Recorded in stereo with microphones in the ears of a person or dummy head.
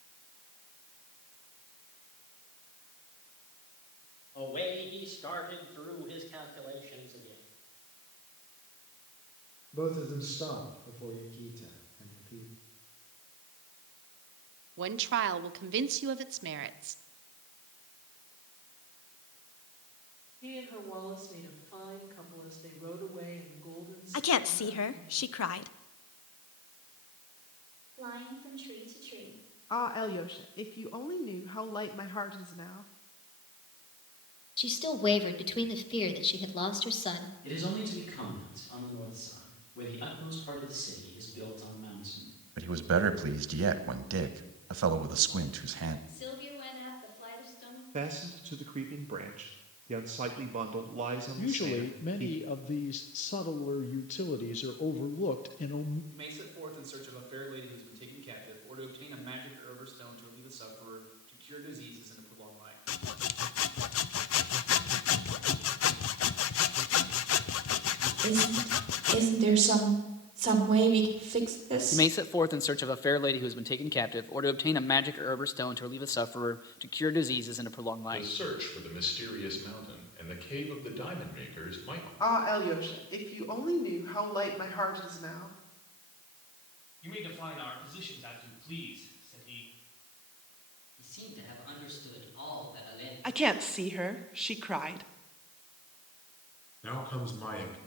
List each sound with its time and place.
4.3 s a man speaking: 50° left (ahead or behind), 3 m; by 7.4 s 15° right (ahead or behind), 5 m
9.7 s a man speaking: 25° left (ahead or behind), 2 m
14.8 s a woman speaking: 65° right (ahead or behind), 0.7 m
20.4 s a woman speaking: 20° left (ahead or behind), 5 m
24.1 s a woman speaking: 80° left, 0.8 m
28.0 s a woman speaking: 20° right (ahead or behind), 4.5 m
29.7 s a woman speaking: 20° left (ahead or behind), 0.6 m
34.6 s a woman speaking: 30° left (ahead or behind), 1.6 m
37.4 s a man speaking: 45° left (ahead or behind), 8.5 m
42.6 s a man speaking: 75° right (ahead or behind), 1.3 m
46.1 s a woman speaking: 60° left (ahead or behind), 5 m
47.9 s a man speaking: 30° right (ahead or behind), 1.1 m
51.4 s a man speaking: 40° left (ahead or behind), 0.8 m
56.1 s a man speaking: 25° right (ahead or behind), 3.5 m
62.9 s sawing: 75° left (ahead or behind), 0.5 m
68.2 s a woman speaking: 30° right (ahead or behind), 2.5 m
71.9 s a man speaking: 15° left (ahead or behind), 0.6 m
78.1 s a man speaking: 30° left (ahead or behind), 5.5 m
82.2 s a woman speaking: 25° left (ahead or behind), 2.5 m
87.0 s a man speaking: 25° left (ahead or behind), 6.5 m
91.0 s a man speaking: 90° left, 9 m
93.2 s a woman speaking: 5° right (ahead or behind), 1.1 m
96.8 s a man speaking: 10° left (ahead or behind), 4.5 m